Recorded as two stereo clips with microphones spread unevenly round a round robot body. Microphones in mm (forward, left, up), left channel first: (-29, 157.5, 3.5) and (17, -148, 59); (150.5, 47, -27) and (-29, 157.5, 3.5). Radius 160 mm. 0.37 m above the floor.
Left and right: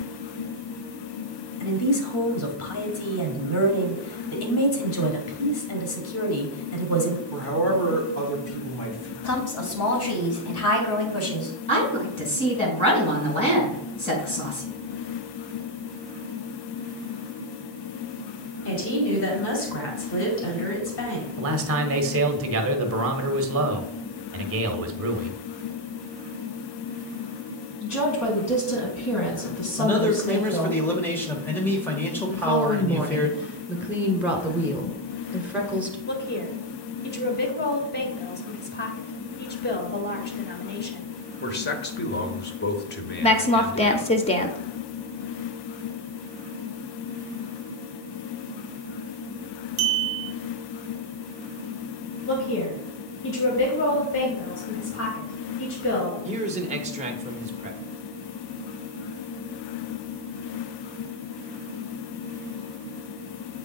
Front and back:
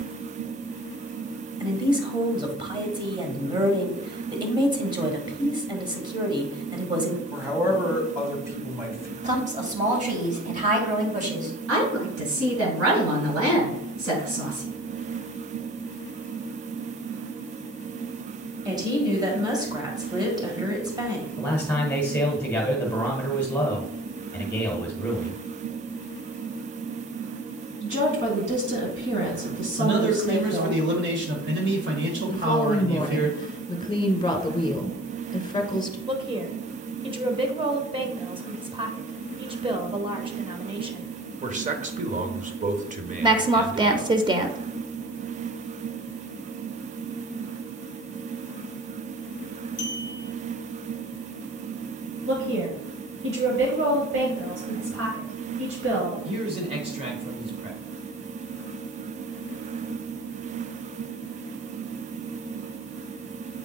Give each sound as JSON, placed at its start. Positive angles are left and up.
{"t": 1.6, "sound": "a woman speaking", "azimuth_deg": 75, "distance_m": 2.0}
{"t": 7.3, "sound": "a man speaking", "azimuth_deg": 70, "distance_m": 2.0}
{"t": 9.2, "sound": "a woman speaking", "azimuth_deg": 95, "distance_m": 2.5}
{"t": 11.7, "sound": "a woman speaking", "azimuth_deg": 165, "distance_m": 3.5}
{"t": 18.6, "sound": "a woman speaking", "azimuth_deg": 75, "distance_m": 2.0}
{"t": 21.4, "sound": "a man speaking", "azimuth_deg": -100, "distance_m": 1.1}
{"t": 27.8, "sound": "a woman speaking", "azimuth_deg": 125, "distance_m": 4.0}
{"t": 29.8, "sound": "a man speaking", "azimuth_deg": 170, "distance_m": 1.4}
{"t": 32.3, "sound": "a woman speaking", "azimuth_deg": 15, "distance_m": 1.3}
{"t": 36.1, "sound": "a woman speaking", "azimuth_deg": 85, "distance_m": 1.4}
{"t": 41.4, "sound": "a man speaking", "azimuth_deg": 105, "distance_m": 1.1}
{"t": 43.2, "sound": "a woman speaking", "azimuth_deg": 85, "distance_m": 0.8}
{"t": 49.8, "sound": "a clink", "azimuth_deg": -95, "distance_m": 1.0}
{"t": 52.3, "sound": "a woman speaking", "azimuth_deg": 135, "distance_m": 1.6}
{"t": 56.2, "sound": "a man speaking", "azimuth_deg": -150, "distance_m": 1.0}